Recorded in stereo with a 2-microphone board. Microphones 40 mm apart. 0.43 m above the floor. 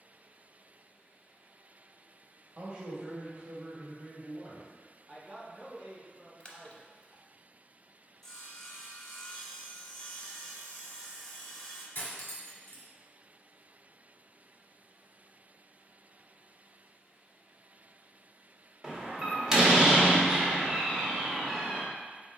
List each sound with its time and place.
2.5 s a man speaking: 30° right (ahead or behind), 1.6 m; by 4.7 s 5° left (ahead or behind), 3 m
5.1 s a man speaking: 35° left (ahead or behind), 1.9 m
6.4 s a splash: 30° left (ahead or behind), 0.6 m
8.2 s sawing: 15° left (ahead or behind), 0.8 m
11.9 s cutlery clinking: 55° left (ahead or behind), 1.0 m
18.8 s a door slam: 15° right (ahead or behind), 0.9 m